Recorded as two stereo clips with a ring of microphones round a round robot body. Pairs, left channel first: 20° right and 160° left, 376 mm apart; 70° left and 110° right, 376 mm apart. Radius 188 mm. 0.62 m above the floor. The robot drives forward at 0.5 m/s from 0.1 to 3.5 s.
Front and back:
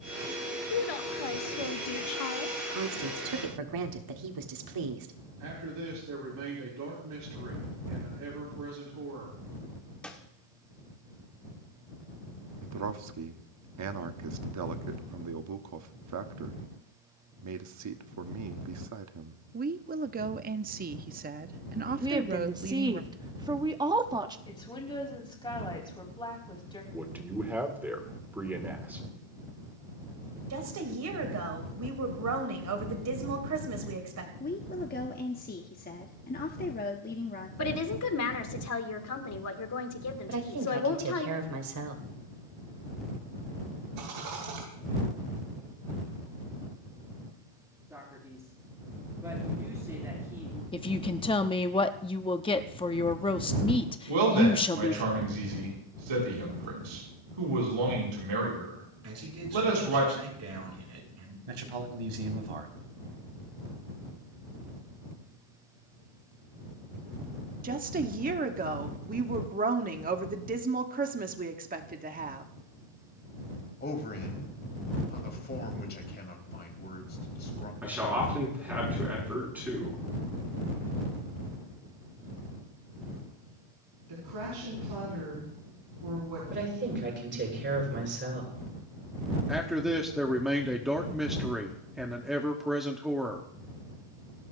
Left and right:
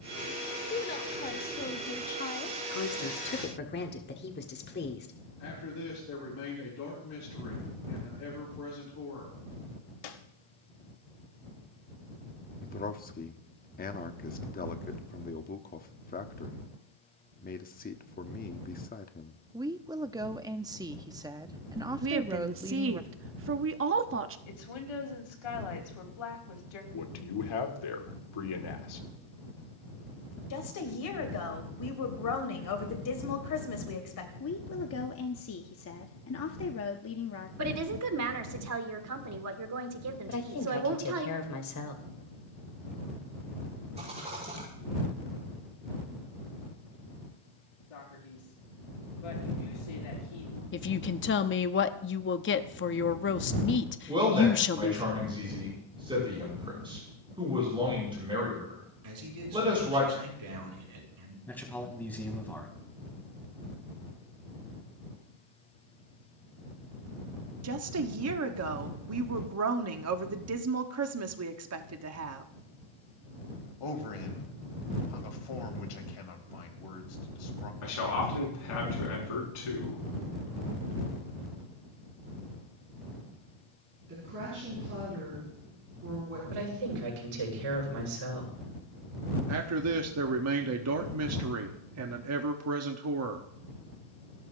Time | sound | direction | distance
0.7 | a woman speaking | straight ahead | 1.7 m
2.7 | a woman speaking | 110° left | 1.3 m
5.4 | a man speaking | 115° left | 4.5 m
10.0 | a snare drum | 65° left | 1.6 m
12.6 | a man speaking | 130° left | 1.1 m
19.5 | a woman speaking | 175° right | 0.6 m
22.0 | a woman speaking | 130° right | 0.9 m
24.5 | a woman speaking | 55° left | 4 m
26.9 | a man speaking | 75° left | 2 m
30.5 | a woman speaking | 110° left | 2.5 m
34.4 | a woman speaking | 35° left | 1.0 m
37.6 | a woman speaking | 70° right | 2 m
40.3 | a woman speaking | 115° left | 2.5 m
44.0 | a rattle | 175° left | 8.5 m
47.9 | a man speaking | 70° left | 7.5 m
50.7 | a woman speaking | 40° left | 0.7 m
54.1 | a man speaking | 170° left | 6 m
59.0 | a man speaking | 150° right | 7.5 m
61.5 | a man speaking | 155° left | 3.5 m
67.6 | a woman speaking | 145° right | 1.4 m
73.8 | a man speaking | 40° left | 3.5 m
77.8 | a man speaking | 70° left | 6 m
84.1 | a woman speaking | 170° right | 6 m
86.5 | a woman speaking | 140° right | 8.5 m
89.5 | a man speaking | 115° right | 1.2 m